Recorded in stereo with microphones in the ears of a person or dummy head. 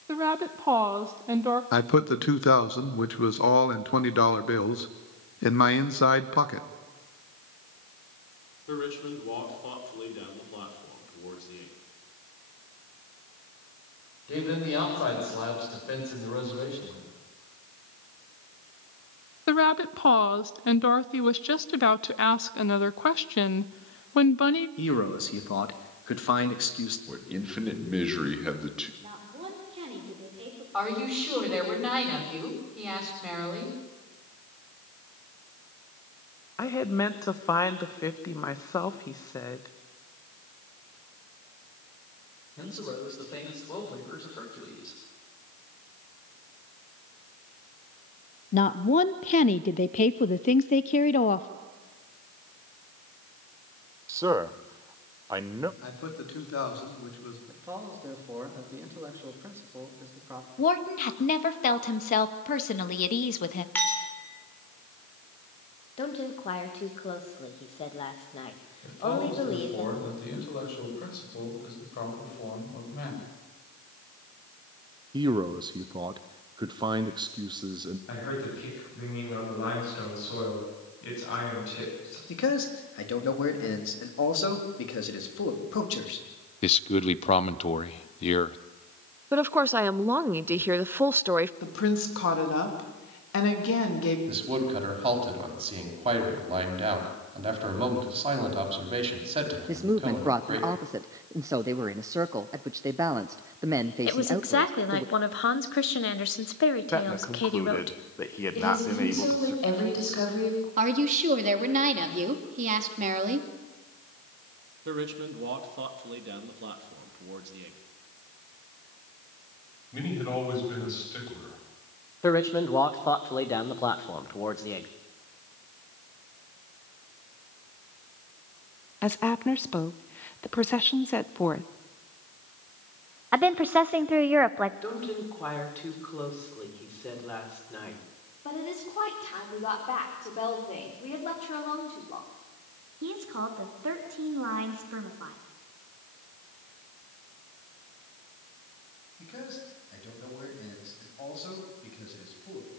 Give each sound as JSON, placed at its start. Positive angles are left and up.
{"t": 0.1, "sound": "a woman speaking", "side_deg": -10, "distance_m": 0.8}
{"t": 1.7, "sound": "a man speaking", "side_deg": 60, "distance_m": 0.8}
{"t": 8.7, "sound": "a man speaking", "side_deg": 85, "distance_m": 5.0}
{"t": 14.3, "sound": "a man speaking", "side_deg": 60, "distance_m": 8.0}
{"t": 19.5, "sound": "a woman speaking", "side_deg": 80, "distance_m": 0.5}
{"t": 24.8, "sound": "a man speaking", "side_deg": 70, "distance_m": 1.6}
{"t": 27.1, "sound": "a man speaking", "side_deg": 0, "distance_m": 2.5}
{"t": 29.0, "sound": "a woman speaking", "side_deg": -30, "distance_m": 4.0}
{"t": 30.7, "sound": "a woman speaking", "side_deg": -5, "distance_m": 6.5}
{"t": 36.6, "sound": "a woman speaking", "side_deg": 15, "distance_m": 1.2}
{"t": 42.6, "sound": "a man speaking", "side_deg": 15, "distance_m": 6.5}
{"t": 48.5, "sound": "a woman speaking", "side_deg": 50, "distance_m": 0.5}
{"t": 54.1, "sound": "a man speaking", "side_deg": -15, "distance_m": 0.6}
{"t": 55.8, "sound": "a man speaking", "side_deg": 75, "distance_m": 3.5}
{"t": 57.5, "sound": "a man speaking", "side_deg": -10, "distance_m": 3.5}
{"t": 60.6, "sound": "a woman speaking", "side_deg": 55, "distance_m": 1.6}
{"t": 63.8, "sound": "a clink", "side_deg": 5, "distance_m": 3.5}
{"t": 66.0, "sound": "a woman speaking", "side_deg": 25, "distance_m": 2.5}
{"t": 68.8, "sound": "a man speaking", "side_deg": 65, "distance_m": 9.0}
{"t": 75.1, "sound": "a man speaking", "side_deg": -25, "distance_m": 0.7}
{"t": 78.1, "sound": "a man speaking", "side_deg": 85, "distance_m": 10.0}
{"t": 82.3, "sound": "a man speaking", "side_deg": 90, "distance_m": 3.0}
{"t": 86.6, "sound": "a man speaking", "side_deg": 40, "distance_m": 0.7}
{"t": 89.3, "sound": "a woman speaking", "side_deg": -10, "distance_m": 0.5}
{"t": 91.6, "sound": "a woman speaking", "side_deg": 90, "distance_m": 3.0}
{"t": 94.3, "sound": "a man speaking", "side_deg": -30, "distance_m": 4.0}
{"t": 99.7, "sound": "a woman speaking", "side_deg": -15, "distance_m": 0.6}
{"t": 104.0, "sound": "a woman speaking", "side_deg": 60, "distance_m": 1.1}
{"t": 106.9, "sound": "a man speaking", "side_deg": 10, "distance_m": 1.3}
{"t": 108.5, "sound": "a woman speaking", "side_deg": 70, "distance_m": 6.5}
{"t": 110.8, "sound": "a woman speaking", "side_deg": -40, "distance_m": 2.0}
{"t": 114.8, "sound": "a man speaking", "side_deg": -65, "distance_m": 2.0}
{"t": 119.9, "sound": "a man speaking", "side_deg": 25, "distance_m": 8.0}
{"t": 122.2, "sound": "a man speaking", "side_deg": 10, "distance_m": 1.3}
{"t": 129.0, "sound": "a woman speaking", "side_deg": 20, "distance_m": 0.7}
{"t": 133.3, "sound": "a woman speaking", "side_deg": -10, "distance_m": 0.6}
{"t": 134.8, "sound": "a woman speaking", "side_deg": 20, "distance_m": 5.5}
{"t": 138.4, "sound": "a woman speaking", "side_deg": 30, "distance_m": 4.0}
{"t": 143.0, "sound": "a woman speaking", "side_deg": -85, "distance_m": 3.0}
{"t": 149.2, "sound": "a man speaking", "side_deg": 45, "distance_m": 8.0}